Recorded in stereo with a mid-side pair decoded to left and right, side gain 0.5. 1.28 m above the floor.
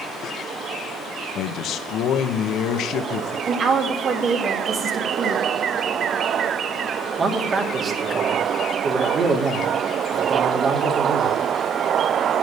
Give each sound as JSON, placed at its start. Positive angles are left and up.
{"t": 1.4, "sound": "a man speaking", "azimuth_deg": 65, "distance_m": 1.4}
{"t": 3.5, "sound": "a woman speaking", "azimuth_deg": -50, "distance_m": 3.0}
{"t": 7.2, "sound": "a man speaking", "azimuth_deg": -45, "distance_m": 3.0}